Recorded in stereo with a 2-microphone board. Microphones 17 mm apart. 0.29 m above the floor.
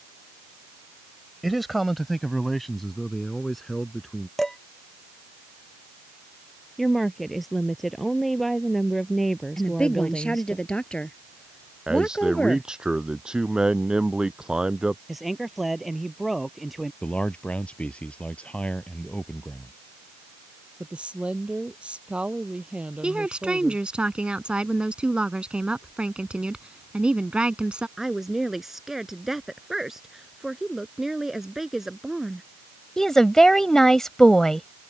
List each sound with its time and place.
1.4 s a man speaking: centre (ahead or behind); by 4.3 s 15° left (ahead or behind)
4.4 s dishes clattering: 15° left (ahead or behind)
6.8 s a woman speaking: 5° left (ahead or behind)
9.6 s a woman speaking: 55° left (ahead or behind)
11.9 s a man speaking: 45° right (ahead or behind)
15.1 s a man speaking: 5° right (ahead or behind)
17.0 s a man speaking: 80° left
20.8 s a woman speaking: 75° right (ahead or behind)
23.0 s a woman speaking: 60° right (ahead or behind)
28.0 s a woman speaking: 15° right (ahead or behind)
33.0 s a woman speaking: 25° left (ahead or behind)